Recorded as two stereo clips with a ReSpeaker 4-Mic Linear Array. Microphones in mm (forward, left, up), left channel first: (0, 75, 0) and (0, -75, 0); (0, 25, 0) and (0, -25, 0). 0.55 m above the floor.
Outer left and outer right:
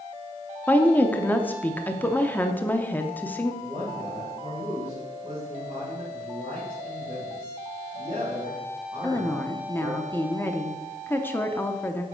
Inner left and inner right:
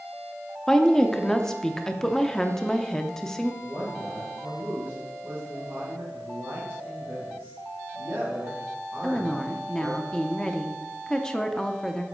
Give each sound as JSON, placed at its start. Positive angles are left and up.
{"t": 0.7, "sound": "a woman speaking", "side_deg": 15, "distance_m": 0.6}
{"t": 3.6, "sound": "a man speaking", "side_deg": -35, "distance_m": 2.5}
{"t": 9.0, "sound": "a woman speaking", "side_deg": 15, "distance_m": 0.6}